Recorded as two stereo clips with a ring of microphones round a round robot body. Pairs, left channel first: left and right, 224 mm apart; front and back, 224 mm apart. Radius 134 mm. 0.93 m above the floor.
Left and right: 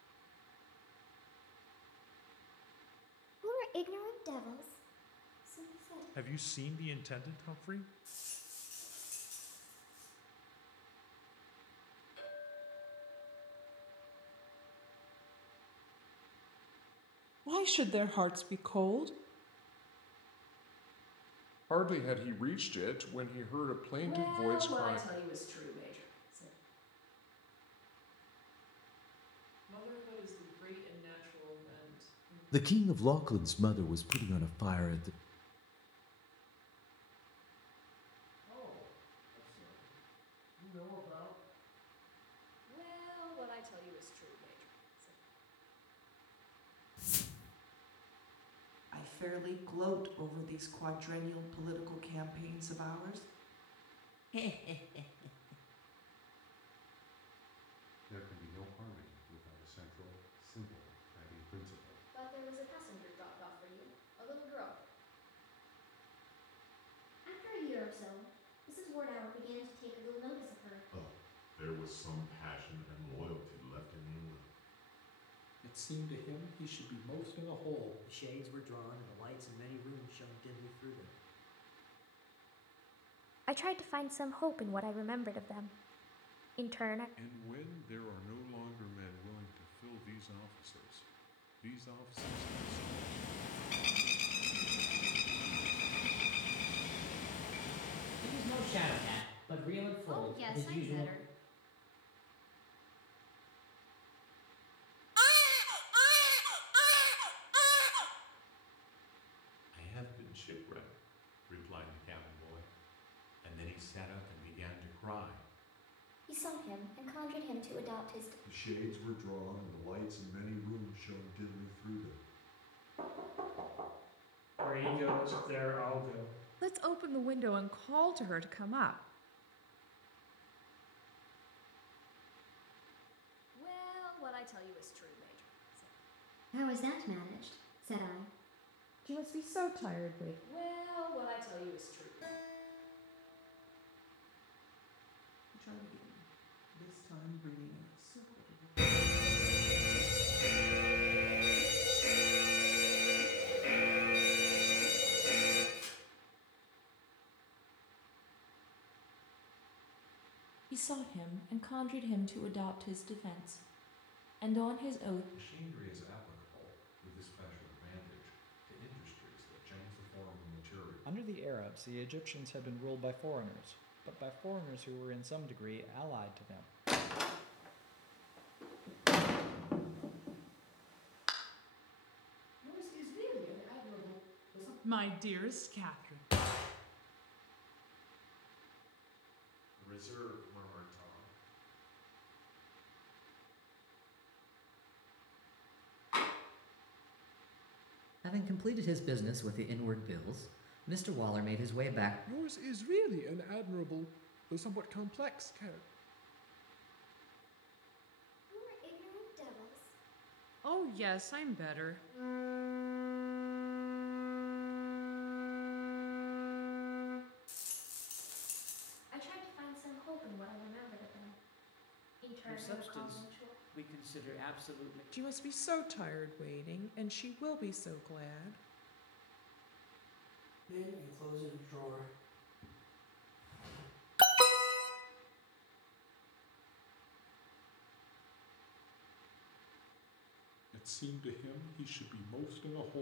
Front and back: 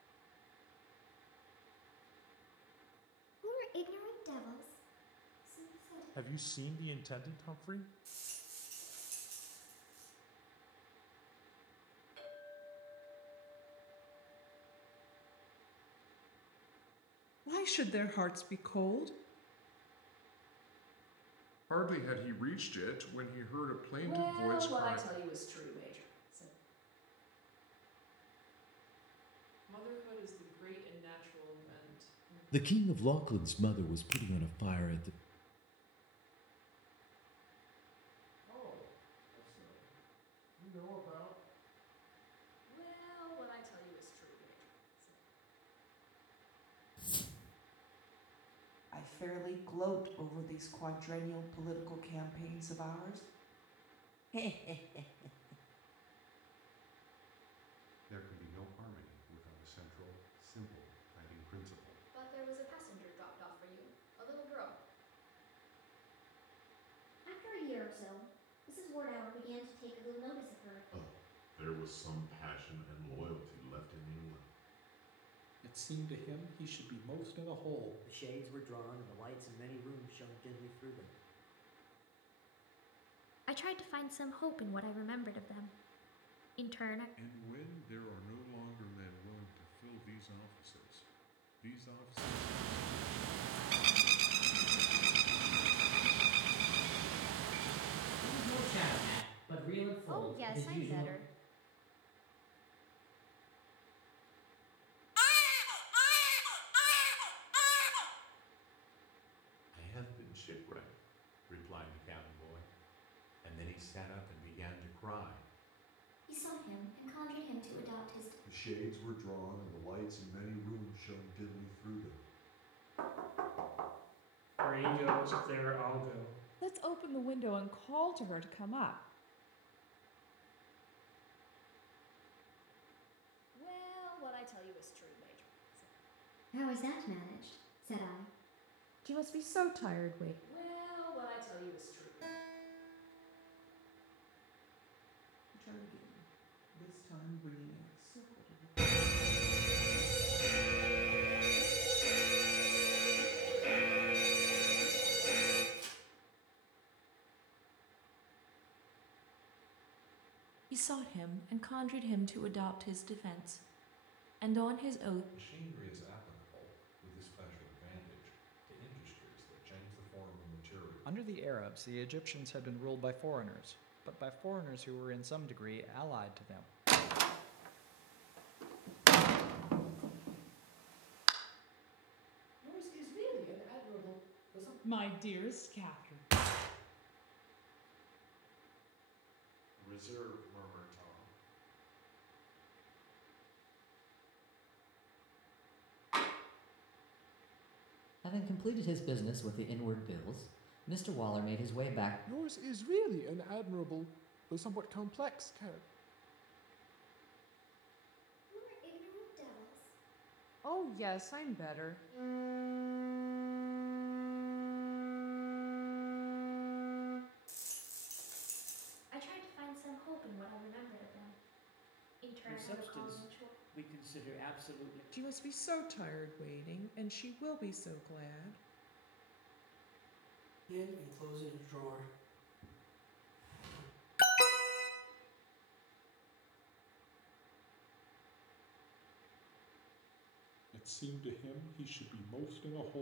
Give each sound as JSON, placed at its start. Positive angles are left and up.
{"t": 3.4, "sound": "a woman speaking", "azimuth_deg": -40, "distance_m": 0.6}
{"t": 6.2, "sound": "a man speaking", "azimuth_deg": 70, "distance_m": 0.8}
{"t": 8.1, "sound": "a rattle", "azimuth_deg": 130, "distance_m": 7.0}
{"t": 12.2, "sound": "a clink", "azimuth_deg": 130, "distance_m": 8.0}
{"t": 17.5, "sound": "a woman speaking", "azimuth_deg": -30, "distance_m": 0.7}
{"t": 21.7, "sound": "a man speaking", "azimuth_deg": 25, "distance_m": 1.4}
{"t": 24.0, "sound": "a woman speaking", "azimuth_deg": 110, "distance_m": 8.0}
{"t": 29.7, "sound": "a woman speaking", "azimuth_deg": -145, "distance_m": 4.5}
{"t": 32.5, "sound": "a man speaking", "azimuth_deg": 25, "distance_m": 0.6}
{"t": 34.1, "sound": "a finger snap", "azimuth_deg": 90, "distance_m": 0.8}
{"t": 38.5, "sound": "a man speaking", "azimuth_deg": 150, "distance_m": 6.5}
{"t": 42.7, "sound": "a woman speaking", "azimuth_deg": -40, "distance_m": 1.9}
{"t": 47.0, "sound": "a whoosh", "azimuth_deg": 70, "distance_m": 0.6}
{"t": 48.9, "sound": "a woman speaking", "azimuth_deg": -75, "distance_m": 2.0}
{"t": 54.3, "sound": "laughter", "azimuth_deg": 80, "distance_m": 1.0}
{"t": 58.1, "sound": "a man speaking", "azimuth_deg": 165, "distance_m": 1.9}
{"t": 62.1, "sound": "a woman speaking", "azimuth_deg": 160, "distance_m": 5.5}
{"t": 67.2, "sound": "a woman speaking", "azimuth_deg": 70, "distance_m": 3.0}
{"t": 70.9, "sound": "a man speaking", "azimuth_deg": 115, "distance_m": 7.5}
{"t": 75.6, "sound": "a man speaking", "azimuth_deg": 135, "distance_m": 2.5}
{"t": 78.0, "sound": "a man speaking", "azimuth_deg": 80, "distance_m": 2.5}
{"t": 83.5, "sound": "a woman speaking", "azimuth_deg": -10, "distance_m": 0.7}
{"t": 87.2, "sound": "a man speaking", "azimuth_deg": 45, "distance_m": 1.5}
{"t": 92.2, "sound": "a bird", "azimuth_deg": 150, "distance_m": 0.6}
{"t": 98.2, "sound": "a man speaking", "azimuth_deg": 45, "distance_m": 4.0}
{"t": 100.1, "sound": "a woman speaking", "azimuth_deg": 100, "distance_m": 1.7}
{"t": 105.2, "sound": "a baby crying", "azimuth_deg": -15, "distance_m": 0.8}
{"t": 109.7, "sound": "a man speaking", "azimuth_deg": 75, "distance_m": 3.0}
{"t": 116.3, "sound": "a woman speaking", "azimuth_deg": 15, "distance_m": 4.0}
{"t": 118.5, "sound": "a man speaking", "azimuth_deg": 75, "distance_m": 4.5}
{"t": 123.0, "sound": "knocking", "azimuth_deg": -155, "distance_m": 0.6}
{"t": 124.6, "sound": "a man speaking", "azimuth_deg": 165, "distance_m": 5.5}
{"t": 126.6, "sound": "a woman speaking", "azimuth_deg": -60, "distance_m": 0.6}
{"t": 133.6, "sound": "a woman speaking", "azimuth_deg": 60, "distance_m": 1.5}
{"t": 136.5, "sound": "a woman speaking", "azimuth_deg": -50, "distance_m": 1.2}
{"t": 139.1, "sound": "a woman speaking", "azimuth_deg": -175, "distance_m": 0.7}
{"t": 140.4, "sound": "a woman speaking", "azimuth_deg": 40, "distance_m": 4.0}
{"t": 142.2, "sound": "a guitar", "azimuth_deg": 145, "distance_m": 5.5}
{"t": 145.5, "sound": "a woman speaking", "azimuth_deg": 60, "distance_m": 1.9}
{"t": 148.8, "sound": "a fire alarm", "azimuth_deg": 85, "distance_m": 5.0}
{"t": 155.7, "sound": "a crack", "azimuth_deg": 110, "distance_m": 6.0}
{"t": 160.7, "sound": "a woman speaking", "azimuth_deg": 160, "distance_m": 1.3}
{"t": 165.3, "sound": "a man speaking", "azimuth_deg": 120, "distance_m": 5.5}
{"t": 171.1, "sound": "a man speaking", "azimuth_deg": -140, "distance_m": 0.6}
{"t": 176.9, "sound": "a door slam", "azimuth_deg": 180, "distance_m": 0.7}
{"t": 182.6, "sound": "a man speaking", "azimuth_deg": 135, "distance_m": 6.0}
{"t": 184.8, "sound": "a woman speaking", "azimuth_deg": -65, "distance_m": 1.0}
{"t": 186.3, "sound": "a gunshot", "azimuth_deg": 160, "distance_m": 1.3}
{"t": 189.8, "sound": "a man speaking", "azimuth_deg": 120, "distance_m": 6.0}
{"t": 196.1, "sound": "tapping", "azimuth_deg": 90, "distance_m": 7.0}
{"t": 198.2, "sound": "a man speaking", "azimuth_deg": -65, "distance_m": 1.2}
{"t": 202.3, "sound": "a man speaking", "azimuth_deg": -115, "distance_m": 0.6}
{"t": 208.5, "sound": "a woman speaking", "azimuth_deg": 50, "distance_m": 4.0}
{"t": 210.6, "sound": "a woman speaking", "azimuth_deg": -75, "distance_m": 0.6}
{"t": 212.1, "sound": "a flute", "azimuth_deg": 110, "distance_m": 6.5}
{"t": 217.5, "sound": "a rattle", "azimuth_deg": 75, "distance_m": 2.5}
{"t": 219.1, "sound": "a woman speaking", "azimuth_deg": 145, "distance_m": 7.5}
{"t": 222.5, "sound": "a man speaking", "azimuth_deg": 50, "distance_m": 2.0}
{"t": 225.1, "sound": "a woman speaking", "azimuth_deg": 45, "distance_m": 1.0}
{"t": 230.7, "sound": "a drawer", "azimuth_deg": 175, "distance_m": 2.5}
{"t": 234.2, "sound": "an alarm", "azimuth_deg": -30, "distance_m": 1.5}
{"t": 240.7, "sound": "a man speaking", "azimuth_deg": 65, "distance_m": 1.6}